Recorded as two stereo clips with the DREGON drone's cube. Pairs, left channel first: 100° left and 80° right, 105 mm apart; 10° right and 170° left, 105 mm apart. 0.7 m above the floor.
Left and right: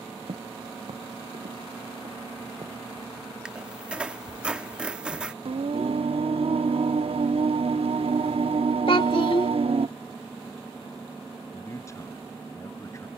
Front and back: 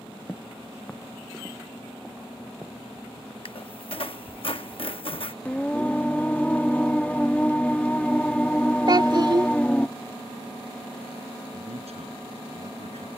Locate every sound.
0.3 s footsteps: 80° right; by 3.4 s 115° right
3.5 s a squeak: straight ahead
5.5 s singing: 90° right
8.9 s a child speaking: 130° left
11.5 s a man speaking: 160° left